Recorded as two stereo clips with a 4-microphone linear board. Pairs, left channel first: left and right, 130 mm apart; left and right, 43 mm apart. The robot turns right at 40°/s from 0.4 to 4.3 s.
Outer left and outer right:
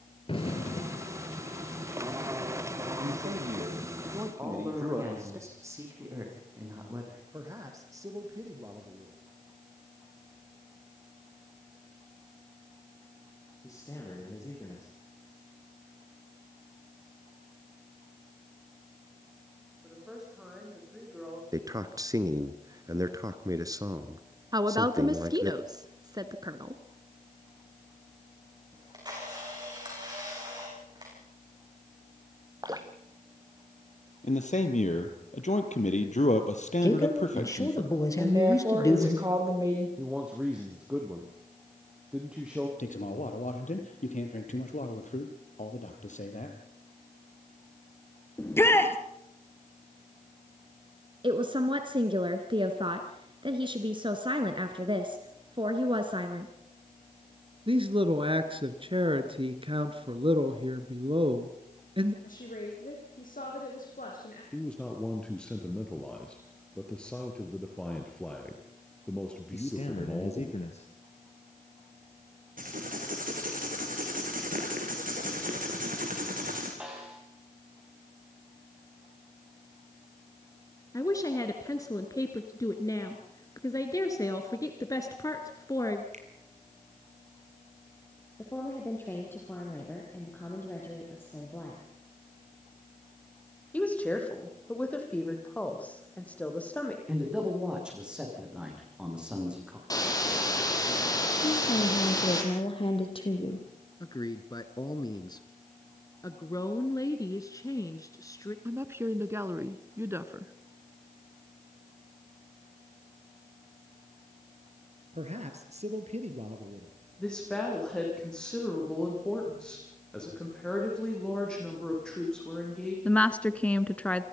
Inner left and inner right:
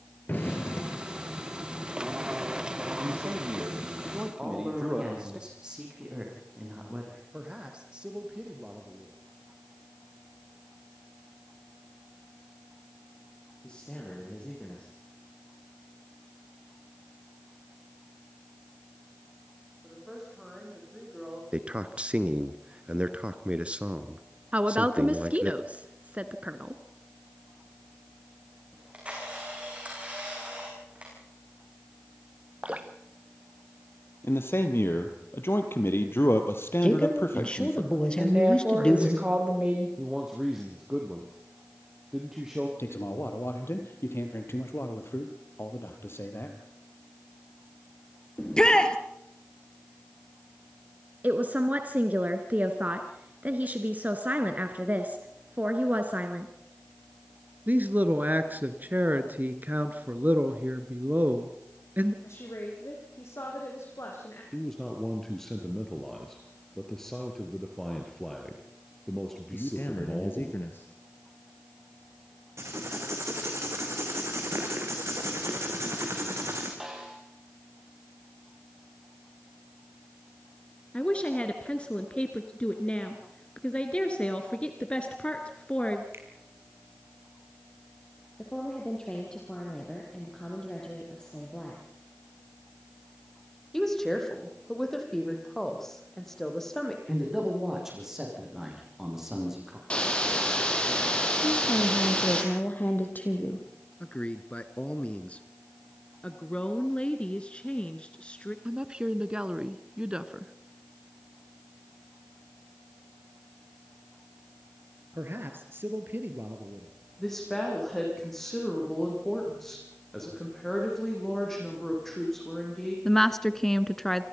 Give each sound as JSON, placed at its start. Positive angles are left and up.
{"t": 0.3, "sound": "an explosion", "side_deg": 40, "distance_m": 1.5}
{"t": 3.0, "sound": "a man speaking", "azimuth_deg": -75, "distance_m": 5.5}
{"t": 4.4, "sound": "a man speaking", "side_deg": -20, "distance_m": 9.0}
{"t": 7.3, "sound": "a man speaking", "side_deg": -25, "distance_m": 5.0}
{"t": 13.6, "sound": "a man speaking", "side_deg": 25, "distance_m": 5.5}
{"t": 19.8, "sound": "a woman speaking", "side_deg": -5, "distance_m": 9.5}
{"t": 21.5, "sound": "a man speaking", "side_deg": -25, "distance_m": 1.4}
{"t": 24.5, "sound": "a woman speaking", "side_deg": -30, "distance_m": 1.3}
{"t": 28.7, "sound": "a camera shutter", "side_deg": -30, "distance_m": 9.0}
{"t": 32.6, "sound": "dripping", "side_deg": -25, "distance_m": 2.5}
{"t": 34.2, "sound": "a man speaking", "side_deg": 60, "distance_m": 3.0}
{"t": 36.8, "sound": "a man speaking", "side_deg": 25, "distance_m": 3.5}
{"t": 38.2, "sound": "a woman speaking", "side_deg": -25, "distance_m": 8.0}
{"t": 40.0, "sound": "a man speaking", "side_deg": -10, "distance_m": 3.0}
{"t": 42.8, "sound": "a man speaking", "side_deg": 60, "distance_m": 3.5}
{"t": 48.4, "sound": "a shout", "side_deg": 15, "distance_m": 2.5}
{"t": 51.2, "sound": "a woman speaking", "side_deg": -35, "distance_m": 1.6}
{"t": 57.7, "sound": "a man speaking", "side_deg": -40, "distance_m": 2.0}
{"t": 62.2, "sound": "a woman speaking", "side_deg": 75, "distance_m": 5.0}
{"t": 64.5, "sound": "a man speaking", "side_deg": 5, "distance_m": 2.5}
{"t": 69.5, "sound": "a man speaking", "side_deg": 50, "distance_m": 2.0}
{"t": 72.6, "sound": "writing", "side_deg": -80, "distance_m": 4.5}
{"t": 76.8, "sound": "a snare drum", "side_deg": -10, "distance_m": 8.0}
{"t": 80.9, "sound": "a woman speaking", "side_deg": 25, "distance_m": 1.8}
{"t": 86.1, "sound": "a finger snap", "side_deg": -60, "distance_m": 2.5}
{"t": 88.4, "sound": "a woman speaking", "side_deg": 15, "distance_m": 4.5}
{"t": 93.7, "sound": "a woman speaking", "side_deg": 10, "distance_m": 4.5}
{"t": 97.1, "sound": "a man speaking", "side_deg": -5, "distance_m": 8.0}
{"t": 99.9, "sound": "a hiss", "side_deg": 25, "distance_m": 3.5}
{"t": 101.4, "sound": "a woman speaking", "side_deg": 40, "distance_m": 4.5}
{"t": 104.0, "sound": "a man speaking", "side_deg": 30, "distance_m": 1.6}
{"t": 106.2, "sound": "a woman speaking", "side_deg": 25, "distance_m": 1.3}
{"t": 108.7, "sound": "a woman speaking", "side_deg": -20, "distance_m": 1.1}
{"t": 115.1, "sound": "a man speaking", "side_deg": -55, "distance_m": 2.5}
{"t": 117.2, "sound": "a woman speaking", "side_deg": 5, "distance_m": 8.5}
{"t": 123.0, "sound": "a woman speaking", "side_deg": 10, "distance_m": 1.1}